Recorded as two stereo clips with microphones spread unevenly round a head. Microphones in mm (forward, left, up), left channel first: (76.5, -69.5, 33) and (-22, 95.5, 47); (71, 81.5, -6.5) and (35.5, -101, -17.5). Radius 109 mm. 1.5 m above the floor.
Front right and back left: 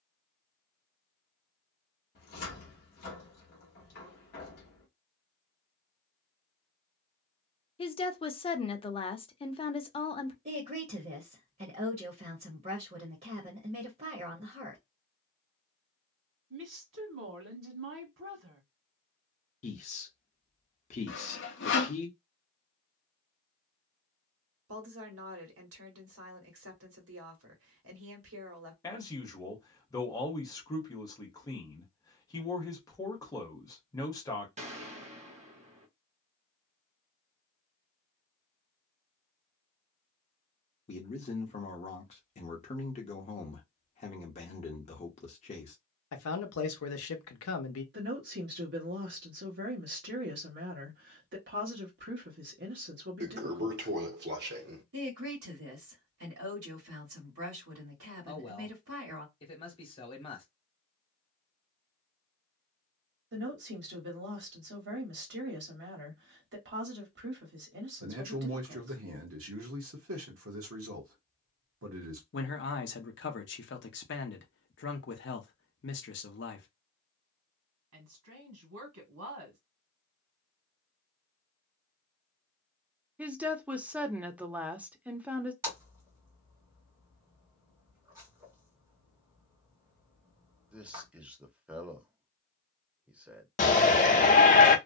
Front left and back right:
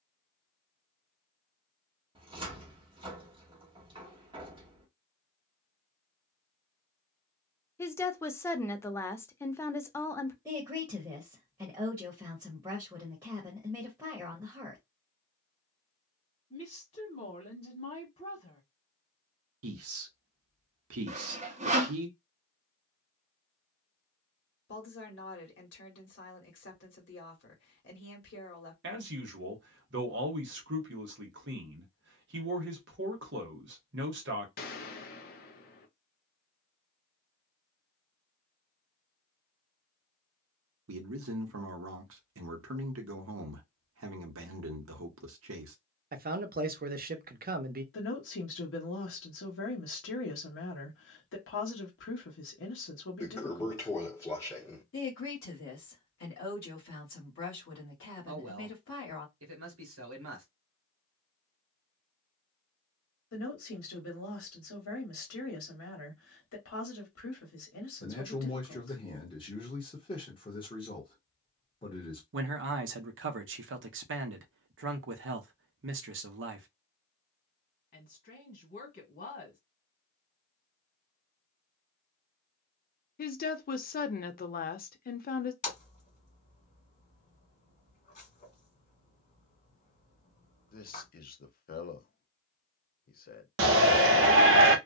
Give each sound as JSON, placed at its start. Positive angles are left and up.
{"t": 2.1, "sound": "a cupboard door", "azimuth_deg": -45, "distance_m": 1.0}
{"t": 7.8, "sound": "a woman speaking", "azimuth_deg": 0, "distance_m": 0.7}
{"t": 10.4, "sound": "a woman speaking", "azimuth_deg": 175, "distance_m": 0.7}
{"t": 16.5, "sound": "a woman speaking", "azimuth_deg": 145, "distance_m": 1.1}
{"t": 19.6, "sound": "a man speaking", "azimuth_deg": -115, "distance_m": 0.6}
{"t": 21.1, "sound": "sawing", "azimuth_deg": -60, "distance_m": 0.6}
{"t": 24.7, "sound": "a woman speaking", "azimuth_deg": 120, "distance_m": 1.2}
{"t": 28.8, "sound": "a man speaking", "azimuth_deg": -135, "distance_m": 0.8}
{"t": 34.6, "sound": "a gunshot", "azimuth_deg": 75, "distance_m": 0.7}
{"t": 40.9, "sound": "a man speaking", "azimuth_deg": -120, "distance_m": 0.7}
{"t": 46.1, "sound": "a man speaking", "azimuth_deg": -60, "distance_m": 0.7}
{"t": 47.9, "sound": "a woman speaking", "azimuth_deg": 90, "distance_m": 1.0}
{"t": 53.2, "sound": "a toilet flushing", "azimuth_deg": 155, "distance_m": 0.7}
{"t": 54.9, "sound": "a woman speaking", "azimuth_deg": 115, "distance_m": 1.2}
{"t": 58.3, "sound": "a man speaking", "azimuth_deg": -125, "distance_m": 1.0}
{"t": 63.3, "sound": "a woman speaking", "azimuth_deg": 90, "distance_m": 1.2}
{"t": 68.0, "sound": "a man speaking", "azimuth_deg": 145, "distance_m": 0.7}
{"t": 72.3, "sound": "a man speaking", "azimuth_deg": -100, "distance_m": 0.6}
{"t": 77.9, "sound": "a woman speaking", "azimuth_deg": 135, "distance_m": 1.4}
{"t": 83.2, "sound": "a woman speaking", "azimuth_deg": 35, "distance_m": 0.7}
{"t": 85.6, "sound": "a splash", "azimuth_deg": 60, "distance_m": 1.6}
{"t": 90.7, "sound": "a man speaking", "azimuth_deg": 35, "distance_m": 0.7}
{"t": 93.6, "sound": "a shout", "azimuth_deg": -105, "distance_m": 0.7}